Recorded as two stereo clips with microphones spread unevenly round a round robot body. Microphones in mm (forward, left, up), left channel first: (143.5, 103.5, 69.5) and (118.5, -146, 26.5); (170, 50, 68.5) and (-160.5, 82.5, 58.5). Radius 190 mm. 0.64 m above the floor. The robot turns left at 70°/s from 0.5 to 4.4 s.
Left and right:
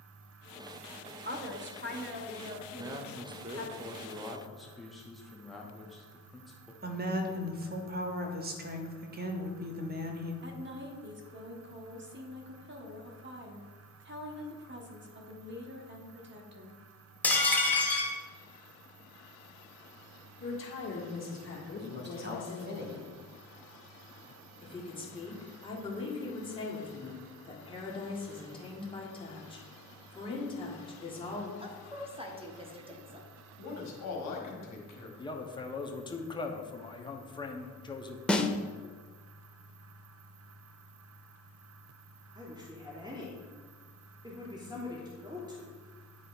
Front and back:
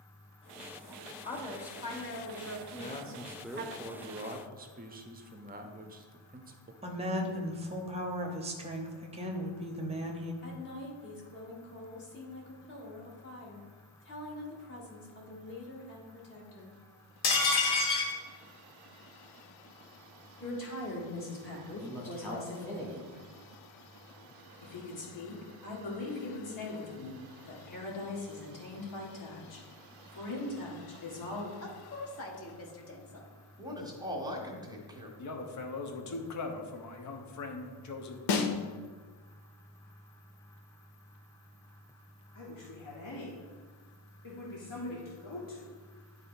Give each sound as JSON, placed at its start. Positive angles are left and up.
{"t": 1.2, "sound": "a woman speaking", "azimuth_deg": -75, "distance_m": 1.2}
{"t": 2.8, "sound": "a man speaking", "azimuth_deg": -50, "distance_m": 0.7}
{"t": 6.8, "sound": "a woman speaking", "azimuth_deg": -120, "distance_m": 0.7}
{"t": 10.4, "sound": "a woman speaking", "azimuth_deg": -65, "distance_m": 1.4}
{"t": 17.2, "sound": "dishes clattering", "azimuth_deg": 0, "distance_m": 1.3}
{"t": 20.4, "sound": "a woman speaking", "azimuth_deg": 45, "distance_m": 2.0}
{"t": 21.8, "sound": "a man speaking", "azimuth_deg": -90, "distance_m": 1.8}
{"t": 24.6, "sound": "a woman speaking", "azimuth_deg": 10, "distance_m": 2.0}
{"t": 31.6, "sound": "a woman speaking", "azimuth_deg": -40, "distance_m": 1.3}
{"t": 33.6, "sound": "a man speaking", "azimuth_deg": 95, "distance_m": 1.5}
{"t": 35.2, "sound": "a man speaking", "azimuth_deg": 5, "distance_m": 1.0}
{"t": 38.3, "sound": "a snare drum", "azimuth_deg": 0, "distance_m": 0.7}
{"t": 42.4, "sound": "a woman speaking", "azimuth_deg": -25, "distance_m": 1.4}